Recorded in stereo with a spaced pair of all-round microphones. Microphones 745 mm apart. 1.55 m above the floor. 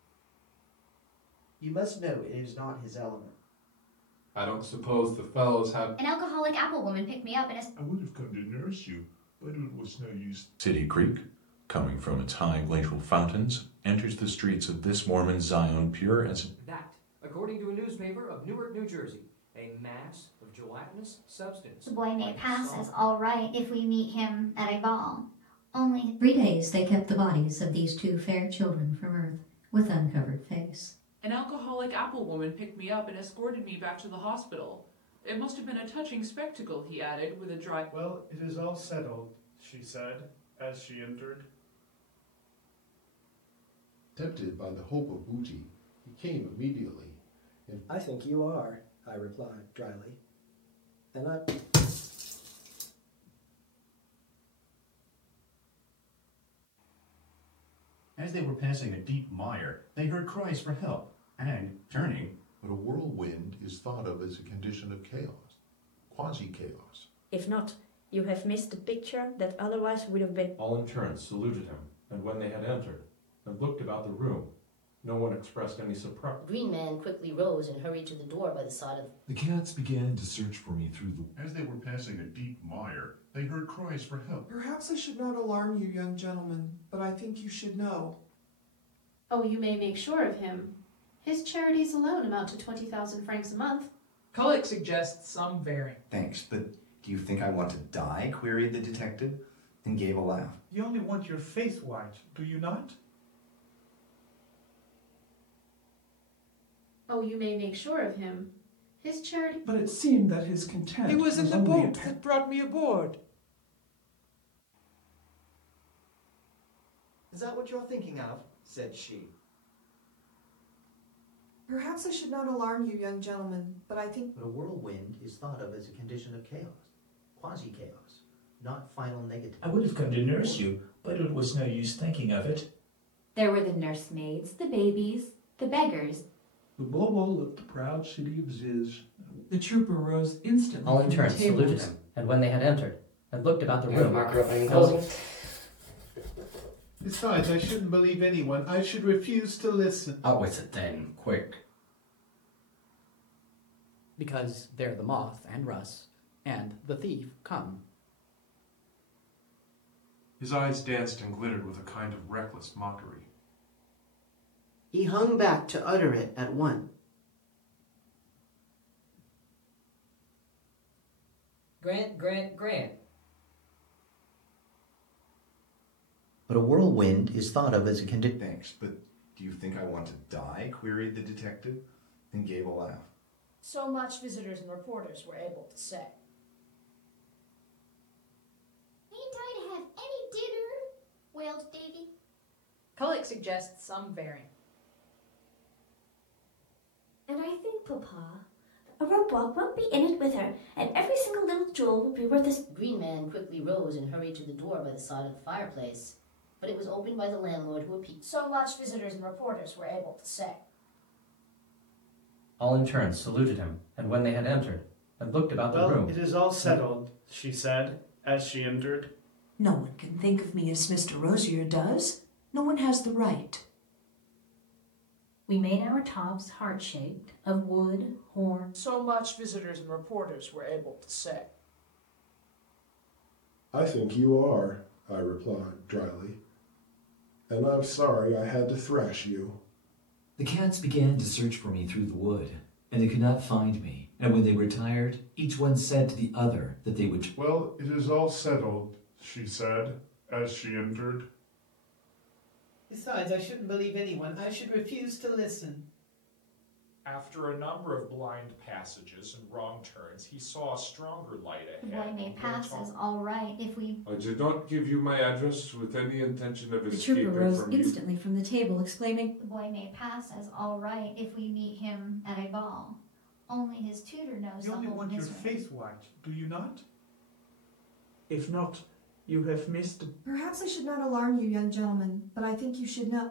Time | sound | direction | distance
1.6 | a woman speaking | 45° left (ahead or behind) | 0.6 m
4.3 | a man speaking | 10° right (ahead or behind) | 1.3 m
6.0 | a woman speaking | centre (ahead or behind) | 1.4 m
7.8 | a man speaking | 10° left (ahead or behind) | 1.3 m
10.6 | a man speaking | 55° right (ahead or behind) | 0.6 m
16.6 | a man speaking | 70° right (ahead or behind) | 0.7 m
21.9 | a woman speaking | 30° left (ahead or behind) | 1.1 m
26.2 | a woman speaking | 5° right (ahead or behind) | 1.5 m
31.2 | a woman speaking | 20° right (ahead or behind) | 0.6 m
37.9 | a man speaking | 60° right (ahead or behind) | 0.9 m
44.2 | a man speaking | 5° right (ahead or behind) | 0.7 m
47.9 | a man speaking | 25° left (ahead or behind) | 0.6 m
51.5 | a crack | 5° left (ahead or behind) | 0.5 m
58.2 | a man speaking | 5° left (ahead or behind) | 1.3 m
62.6 | a man speaking | 45° right (ahead or behind) | 0.5 m
67.3 | a woman speaking | 75° left (ahead or behind) | 0.6 m
70.6 | a man speaking | 10° left (ahead or behind) | 1.4 m
76.4 | a woman speaking | 60° right (ahead or behind) | 0.7 m
79.3 | a man speaking | 10° right (ahead or behind) | 1.5 m
81.4 | a man speaking | centre (ahead or behind) | 1.4 m
84.5 | a woman speaking | 60° left (ahead or behind) | 1.1 m
89.3 | a woman speaking | 40° left (ahead or behind) | 0.9 m
94.3 | a woman speaking | 15° left (ahead or behind) | 1.0 m
96.1 | a man speaking | 40° left (ahead or behind) | 0.8 m
100.7 | a man speaking | 60° right (ahead or behind) | 0.7 m
107.1 | a woman speaking | 15° right (ahead or behind) | 1.3 m
109.7 | a woman speaking | 20° right (ahead or behind) | 1.2 m
111.1 | a woman speaking | 70° left (ahead or behind) | 0.6 m
117.3 | a man speaking | 20° right (ahead or behind) | 0.7 m
121.7 | a woman speaking | 65° right (ahead or behind) | 0.8 m
124.3 | a man speaking | centre (ahead or behind) | 1.2 m
129.6 | a man speaking | 10° right (ahead or behind) | 1.4 m
133.4 | a woman speaking | centre (ahead or behind) | 0.9 m
136.8 | a man speaking | 35° right (ahead or behind) | 1.1 m
139.5 | a woman speaking | 20° left (ahead or behind) | 1.2 m
140.9 | a man speaking | 65° left (ahead or behind) | 0.8 m
143.9 | writing | 5° left (ahead or behind) | 1.9 m
147.0 | a man speaking | 5° right (ahead or behind) | 0.8 m
150.2 | a man speaking | 20° right (ahead or behind) | 1.0 m
154.2 | a man speaking | 70° left (ahead or behind) | 0.6 m
160.4 | a man speaking | 30° left (ahead or behind) | 0.8 m
164.9 | a man speaking | centre (ahead or behind) | 0.6 m
171.8 | a man speaking | 55° left (ahead or behind) | 1.1 m
176.5 | a man speaking | 60° right (ahead or behind) | 0.5 m
178.4 | a man speaking | 40° left (ahead or behind) | 0.5 m
183.6 | a woman speaking | 10° right (ahead or behind) | 0.5 m
189.1 | a woman speaking | 5° right (ahead or behind) | 0.8 m
193.0 | a woman speaking | 5° right (ahead or behind) | 0.6 m
197.3 | a woman speaking | 60° left (ahead or behind) | 1.1 m
199.0 | a woman speaking | 70° left (ahead or behind) | 1.0 m
202.7 | a woman speaking | 25° right (ahead or behind) | 0.7 m
208.2 | a woman speaking | 5° left (ahead or behind) | 1.3 m
212.6 | a man speaking | 55° right (ahead or behind) | 1.0 m
215.7 | a man speaking | 20° right (ahead or behind) | 0.6 m
219.6 | a woman speaking | 30° left (ahead or behind) | 0.5 m
225.5 | a woman speaking | 70° left (ahead or behind) | 1.0 m
228.8 | a woman speaking | 60° right (ahead or behind) | 0.6 m
233.7 | a man speaking | 40° left (ahead or behind) | 0.7 m
240.4 | a man speaking | 25° left (ahead or behind) | 0.9 m
247.4 | a man speaking | 20° right (ahead or behind) | 0.9 m
252.9 | a man speaking | 10° right (ahead or behind) | 0.8 m
257.1 | a man speaking | 65° left (ahead or behind) | 1.0 m
261.8 | a woman speaking | 5° right (ahead or behind) | 0.7 m
264.1 | a man speaking | 60° left (ahead or behind) | 0.9 m
266.9 | a woman speaking | 20° right (ahead or behind) | 0.6 m
269.4 | a woman speaking | 5° right (ahead or behind) | 1.4 m
274.6 | a man speaking | 25° left (ahead or behind) | 0.5 m
278.3 | a woman speaking | 70° right (ahead or behind) | 0.7 m
280.2 | a woman speaking | 5° right (ahead or behind) | 1.5 m